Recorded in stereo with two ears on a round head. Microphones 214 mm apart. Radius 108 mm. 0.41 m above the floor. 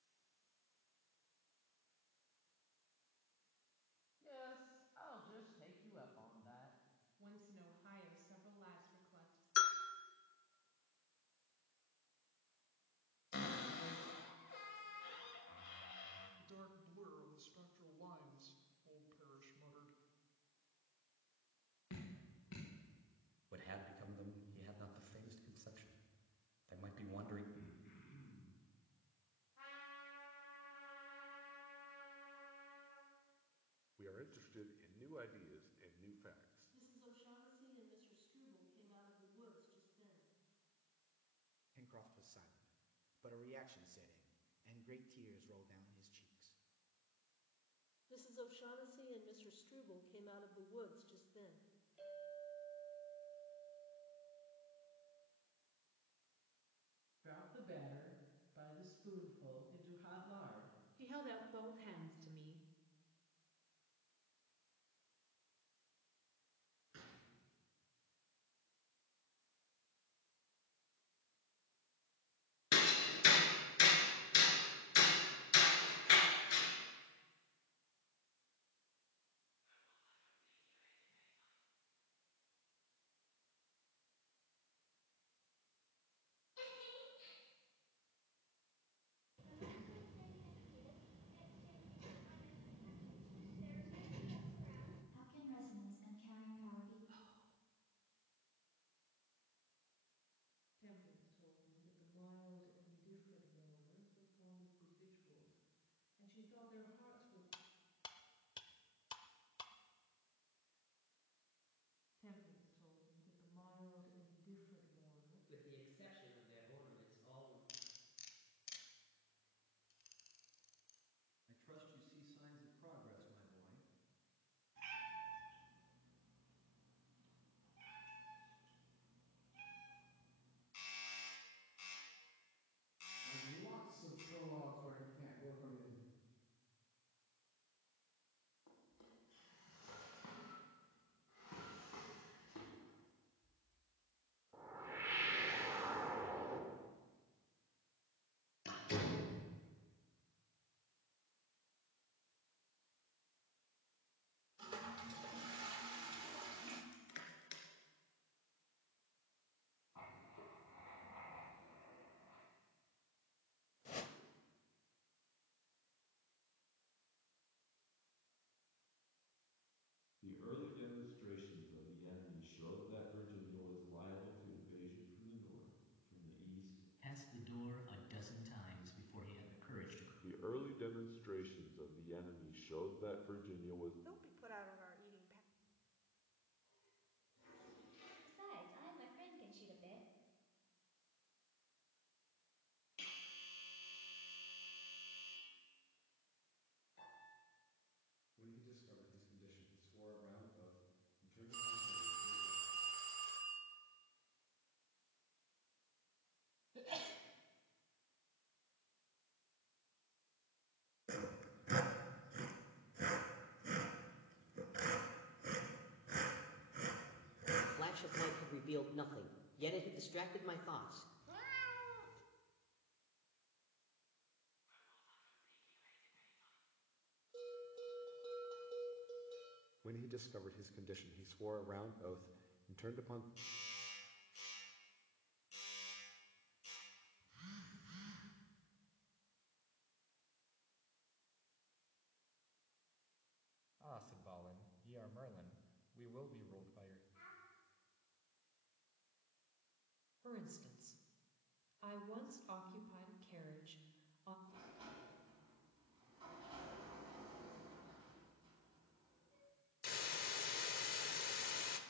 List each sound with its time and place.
4.2 s a woman speaking: 10° left (ahead or behind), 1.8 m
7.2 s a woman speaking: 50° right (ahead or behind), 1.6 m
9.6 s a bell: 70° left (ahead or behind), 1.2 m
13.3 s a cupboard door: 45° left (ahead or behind), 1.8 m
16.4 s a woman speaking: 55° right (ahead or behind), 1.9 m
21.9 s dripping: 75° left (ahead or behind), 7 m
23.5 s a man speaking: 50° right (ahead or behind), 1.9 m
27.5 s throat clearing: 45° left (ahead or behind), 4 m
29.6 s a trumpet: 70° left (ahead or behind), 9.5 m
34.0 s a man speaking: 10° right (ahead or behind), 0.9 m
36.7 s a woman speaking: 25° right (ahead or behind), 3.5 m
41.8 s a man speaking: 35° right (ahead or behind), 0.9 m
48.1 s a woman speaking: 25° left (ahead or behind), 1.1 m
52.0 s a clink: 5° right (ahead or behind), 7.5 m
57.2 s a woman speaking: 50° right (ahead or behind), 1.9 m
61.0 s a woman speaking: 40° right (ahead or behind), 1.2 m
66.9 s a gunshot: 65° right (ahead or behind), 3 m
72.7 s hammering: 80° left, 2.5 m
79.6 s whispering: 80° left, 9 m
86.6 s a giggle: 65° left (ahead or behind), 10 m
89.4 s a child speaking: 25° right (ahead or behind), 1.4 m
95.1 s a woman speaking: 85° left, 9 m
97.1 s whispering: 40° right (ahead or behind), 1.3 m
100.8 s a woman speaking: 50° left (ahead or behind), 6.5 m
107.5 s cutlery clinking: 20° left (ahead or behind), 0.6 m
112.2 s a woman speaking: 10° left (ahead or behind), 3 m
115.5 s a man speaking: 30° left (ahead or behind), 3.5 m
117.7 s cutlery clinking: 40° left (ahead or behind), 1.2 m
121.5 s a man speaking: 40° right (ahead or behind), 3 m
124.8 s a cat meowing: 70° right (ahead or behind), 2.5 m
130.7 s a doorbell: 75° left (ahead or behind), 5 m
133.2 s a man speaking: 40° left (ahead or behind), 7 m
138.7 s a drawer: 75° left (ahead or behind), 6.5 m
144.5 s a whoosh: 10° right (ahead or behind), 1.1 m
148.7 s a door slam: 45° left (ahead or behind), 6.5 m
154.6 s a toilet flushing: 20° right (ahead or behind), 1.5 m
156.9 s crushing: 85° left, 2.5 m
159.9 s writing: 85° left, 4.5 m
163.8 s a whoosh: 30° left (ahead or behind), 0.7 m
170.2 s a man speaking: 65° left (ahead or behind), 8 m
177.0 s a man speaking: 35° left (ahead or behind), 3 m
180.2 s a man speaking: 10° left (ahead or behind), 1.2 m
184.1 s a woman speaking: 10° right (ahead or behind), 1.0 m
185.5 s a toilet flushing: 80° left, 8.5 m
188.2 s a woman speaking: 30° right (ahead or behind), 1.8 m
193.0 s a bell: 45° left (ahead or behind), 9.5 m
197.0 s a piano: 55° left (ahead or behind), 7.5 m
198.4 s a man speaking: 35° left (ahead or behind), 6 m
201.5 s a phone ringing: 45° right (ahead or behind), 2.5 m
206.8 s a sneeze: 25° right (ahead or behind), 2 m
211.1 s sawing: 35° right (ahead or behind), 1.6 m
217.6 s a man speaking: 25° left (ahead or behind), 1.1 m
221.2 s a cat meowing: 40° right (ahead or behind), 0.9 m
224.7 s whispering: 10° left (ahead or behind), 4 m
227.3 s a bell: 20° right (ahead or behind), 3.5 m
229.8 s a man speaking: 10° right (ahead or behind), 0.8 m
233.4 s a doorbell: 30° left (ahead or behind), 7.5 m
237.2 s a phone buzzing: 65° right (ahead or behind), 4 m
243.8 s a man speaking: 5° right (ahead or behind), 1.4 m
247.1 s a child speaking: 85° left, 8 m
250.2 s a woman speaking: 30° right (ahead or behind), 1.6 m
254.4 s a sliding door: 20° right (ahead or behind), 4 m
259.8 s a hiss: 40° left (ahead or behind), 0.8 m